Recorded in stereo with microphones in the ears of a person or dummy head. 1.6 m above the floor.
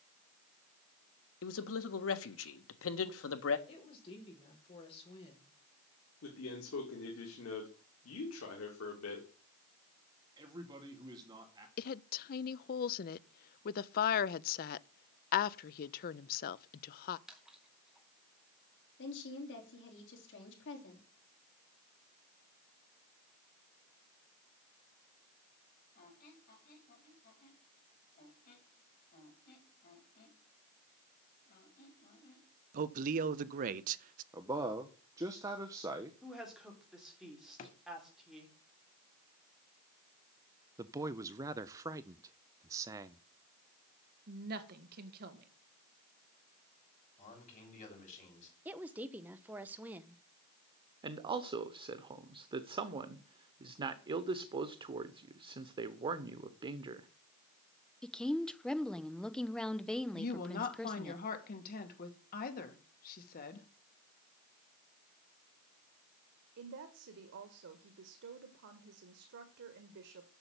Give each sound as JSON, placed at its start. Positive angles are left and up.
{"t": 1.4, "sound": "a man speaking", "side_deg": 75, "distance_m": 1.4}
{"t": 3.7, "sound": "a woman speaking", "side_deg": 30, "distance_m": 5.5}
{"t": 6.2, "sound": "a man speaking", "side_deg": 85, "distance_m": 2.5}
{"t": 10.4, "sound": "a man speaking", "side_deg": -25, "distance_m": 2.0}
{"t": 11.8, "sound": "a woman speaking", "side_deg": 50, "distance_m": 0.6}
{"t": 17.3, "sound": "a splash", "side_deg": -5, "distance_m": 2.0}
{"t": 19.0, "sound": "a woman speaking", "side_deg": 65, "distance_m": 4.0}
{"t": 25.9, "sound": "a squeak", "side_deg": 45, "distance_m": 5.0}
{"t": 32.7, "sound": "a man speaking", "side_deg": -45, "distance_m": 0.5}
{"t": 34.3, "sound": "a man speaking", "side_deg": -20, "distance_m": 0.9}
{"t": 36.2, "sound": "a woman speaking", "side_deg": -5, "distance_m": 4.0}
{"t": 37.6, "sound": "a drawer", "side_deg": 40, "distance_m": 1.6}
{"t": 40.8, "sound": "a man speaking", "side_deg": -20, "distance_m": 0.5}
{"t": 44.3, "sound": "a woman speaking", "side_deg": -55, "distance_m": 1.6}
{"t": 47.2, "sound": "a man speaking", "side_deg": 40, "distance_m": 6.5}
{"t": 48.6, "sound": "a woman speaking", "side_deg": -15, "distance_m": 0.8}
{"t": 51.0, "sound": "a man speaking", "side_deg": -25, "distance_m": 0.7}
{"t": 58.0, "sound": "a woman speaking", "side_deg": 5, "distance_m": 0.9}
{"t": 60.1, "sound": "a woman speaking", "side_deg": 50, "distance_m": 2.0}
{"t": 66.6, "sound": "a woman speaking", "side_deg": -60, "distance_m": 1.3}